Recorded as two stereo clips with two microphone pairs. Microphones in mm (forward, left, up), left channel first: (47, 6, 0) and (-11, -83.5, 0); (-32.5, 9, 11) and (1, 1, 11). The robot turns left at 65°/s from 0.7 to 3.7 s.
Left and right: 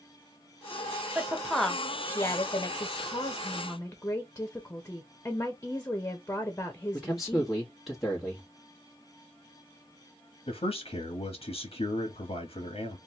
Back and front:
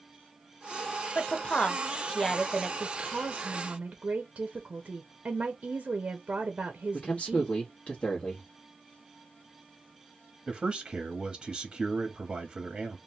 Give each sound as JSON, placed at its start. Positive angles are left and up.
{"t": 1.1, "sound": "a woman speaking", "azimuth_deg": 175, "distance_m": 0.7}
{"t": 2.8, "sound": "a woman speaking", "azimuth_deg": 50, "distance_m": 0.7}
{"t": 6.9, "sound": "a man speaking", "azimuth_deg": 150, "distance_m": 1.1}
{"t": 10.5, "sound": "a man speaking", "azimuth_deg": 60, "distance_m": 0.9}